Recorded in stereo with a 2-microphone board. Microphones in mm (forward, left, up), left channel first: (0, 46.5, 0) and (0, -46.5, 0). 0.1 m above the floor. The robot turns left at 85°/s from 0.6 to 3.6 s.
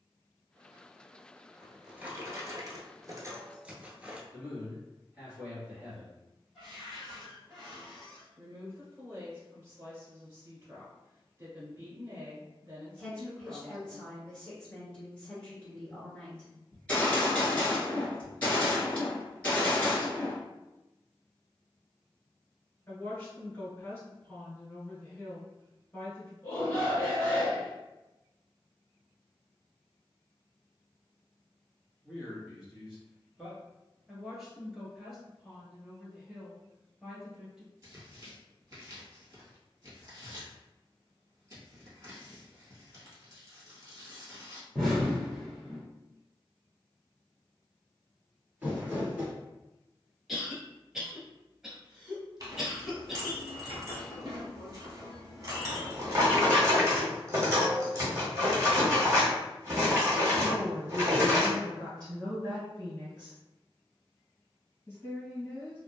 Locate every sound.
1.6 s a drawer: 10° left, 0.7 m; by 4.2 s 160° right, 0.7 m
4.3 s a man speaking: 15° right (ahead or behind), 1.9 m
6.5 s a cupboard door: centre (ahead or behind), 1.5 m
8.4 s a woman speaking: 30° right (ahead or behind), 1.5 m
13.0 s a woman speaking: 10° left (ahead or behind), 1.3 m
16.7 s a gunshot: 15° left (ahead or behind), 1.6 m
22.9 s a woman speaking: 25° left (ahead or behind), 1.2 m
26.4 s a shout: 25° left (ahead or behind), 1.1 m
32.0 s a man speaking: 5° right (ahead or behind), 1.4 m
34.1 s a woman speaking: centre (ahead or behind), 1.4 m
37.8 s tearing paper: 35° right (ahead or behind), 1.6 m
44.8 s an explosion: 5° left (ahead or behind), 1.7 m
48.6 s crumpling: 15° right (ahead or behind), 1.6 m
50.3 s a cough: centre (ahead or behind), 1.2 m
52.4 s a clink: 40° right (ahead or behind), 1.4 m
55.7 s a drawer: 30° right (ahead or behind), 1.6 m
60.5 s a woman speaking: 40° right (ahead or behind), 1.6 m
64.9 s a woman speaking: 20° left (ahead or behind), 2.0 m